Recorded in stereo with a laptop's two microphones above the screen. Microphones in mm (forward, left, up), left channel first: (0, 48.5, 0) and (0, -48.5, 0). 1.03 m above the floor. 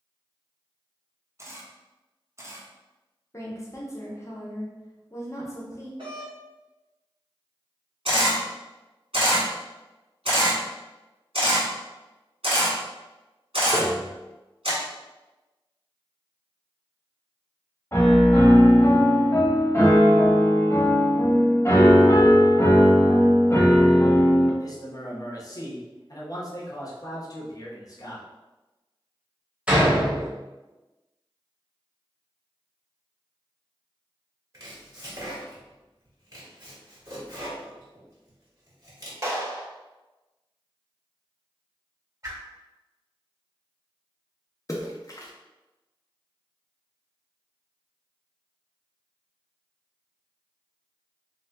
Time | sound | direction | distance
1.4 | a camera shutter | 30° right (ahead or behind) | 0.8 m
3.3 | a woman speaking | 30° left (ahead or behind) | 0.8 m
6.0 | a doorbell | 60° right (ahead or behind) | 1.7 m
8.1 | a camera shutter | 85° right | 1.6 m
13.7 | a piano | 55° right (ahead or behind) | 0.5 m
17.9 | a piano | 25° left (ahead or behind) | 1.0 m
24.6 | a man speaking | 40° left (ahead or behind) | 0.9 m
29.7 | a door slam | 10° right (ahead or behind) | 0.8 m
34.5 | chopping | 40° right (ahead or behind) | 1.7 m
39.2 | a clap | 35° right (ahead or behind) | 1.6 m
42.2 | a whoosh | 40° right (ahead or behind) | 1.8 m
44.7 | a splash | 35° left (ahead or behind) | 0.5 m